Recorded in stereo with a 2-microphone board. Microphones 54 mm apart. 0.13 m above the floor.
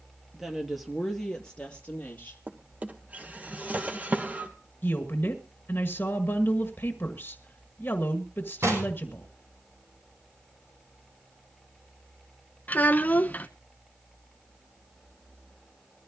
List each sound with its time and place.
0.3 s a woman speaking: 10° right (ahead or behind), 2.5 m; by 2.4 s 35° left (ahead or behind), 3 m
2.5 s a drawer: 30° right (ahead or behind), 1.7 m
4.8 s a woman speaking: 35° left (ahead or behind), 1.7 m
8.6 s knocking: 60° right (ahead or behind), 5 m
12.7 s a child speaking: 30° left (ahead or behind), 0.9 m